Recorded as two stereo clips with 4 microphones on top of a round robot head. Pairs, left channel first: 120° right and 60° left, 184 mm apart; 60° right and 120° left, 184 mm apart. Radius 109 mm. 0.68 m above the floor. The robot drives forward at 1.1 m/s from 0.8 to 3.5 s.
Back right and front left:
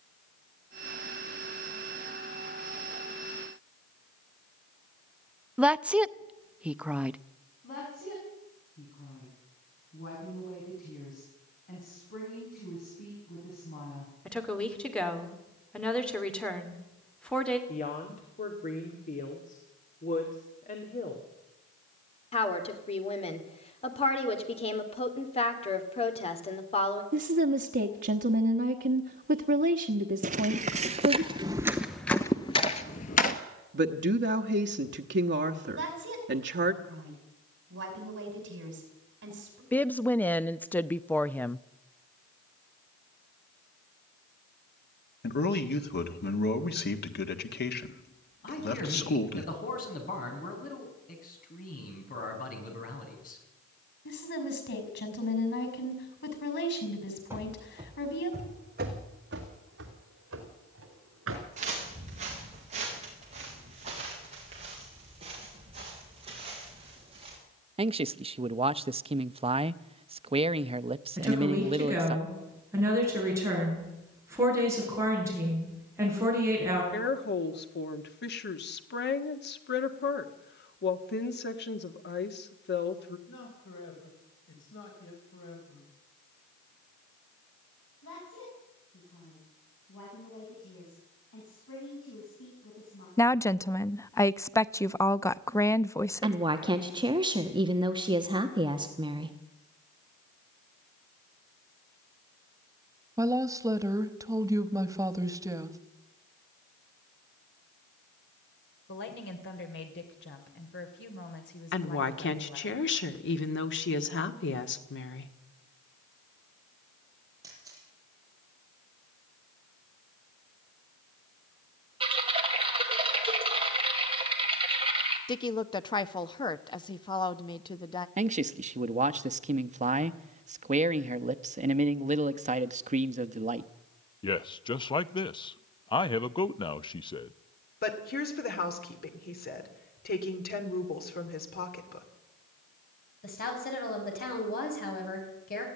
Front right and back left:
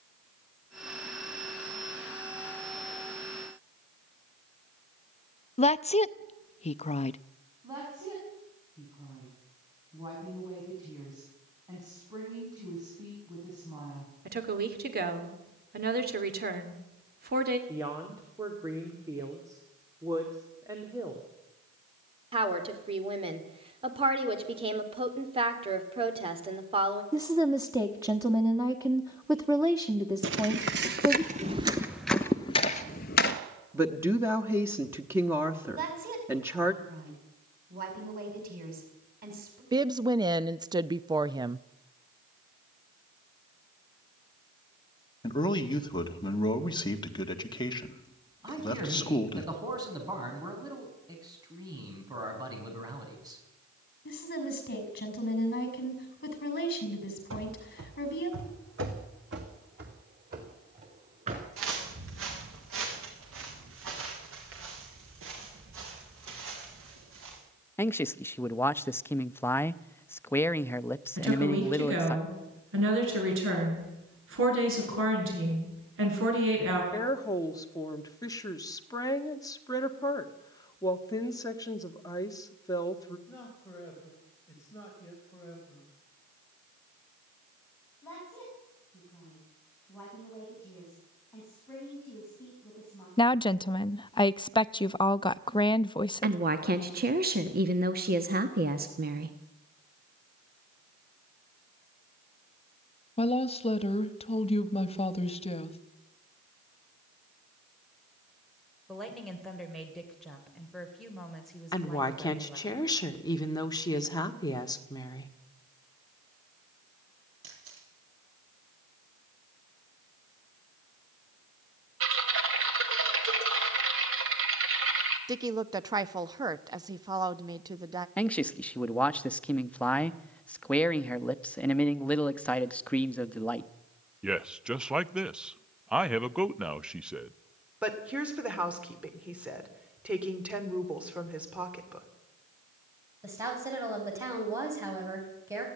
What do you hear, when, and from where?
5.6 s a woman speaking: 25° right, 0.6 m
7.6 s a woman speaking: 165° right, 7.5 m
14.2 s a woman speaking: 155° left, 2.5 m
17.7 s a woman speaking: 165° right, 2.5 m
22.3 s a woman speaking: straight behind, 2.5 m
27.1 s a woman speaking: 50° left, 1.1 m
30.2 s footsteps: 105° left, 1.1 m; by 33.4 s 85° right, 0.9 m
33.7 s a woman speaking: 45° left, 1.0 m
35.7 s a woman speaking: 80° left, 5 m
39.7 s a woman speaking: 165° left, 0.5 m
45.2 s a man speaking: 120° right, 1.6 m
48.4 s a man speaking: 165° right, 6 m
54.0 s a woman speaking: 100° right, 5.5 m
57.3 s running footsteps: 135° left, 3 m; by 61.4 s 70° left, 5.5 m
61.5 s footsteps: 110° left, 7.5 m; by 67.4 s 120° left, 10.5 m
67.8 s a man speaking: 15° left, 0.6 m
71.2 s a woman speaking: 135° left, 9 m
76.9 s a woman speaking: 125° right, 1.7 m
83.3 s a man speaking: 130° right, 5 m
88.0 s a woman speaking: 135° right, 7.5 m
93.2 s a woman speaking: 70° right, 0.5 m
96.2 s a woman speaking: 115° left, 1.3 m
103.2 s a woman speaking: 10° right, 1.2 m
108.9 s a woman speaking: 145° right, 3 m
111.7 s a woman speaking: 125° right, 1.7 m
117.4 s a camera shutter: 130° left, 5.5 m
122.0 s typing on a keyboard: 120° left, 2.5 m
125.3 s a woman speaking: 175° right, 0.8 m
128.2 s a man speaking: 25° left, 0.8 m
134.2 s a man speaking: 155° right, 0.6 m
137.8 s a woman speaking: 155° right, 3 m
143.2 s a woman speaking: 165° right, 6 m